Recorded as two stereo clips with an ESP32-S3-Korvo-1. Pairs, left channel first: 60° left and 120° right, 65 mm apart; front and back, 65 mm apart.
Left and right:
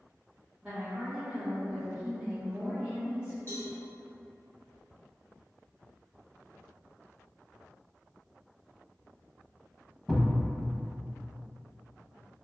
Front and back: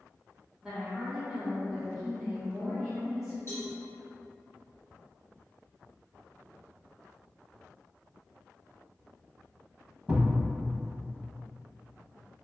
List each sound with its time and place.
0.6 s a woman speaking: 105° right, 1.1 m
3.5 s a cowbell: 25° left, 1.1 m
10.1 s a thud: 125° left, 0.5 m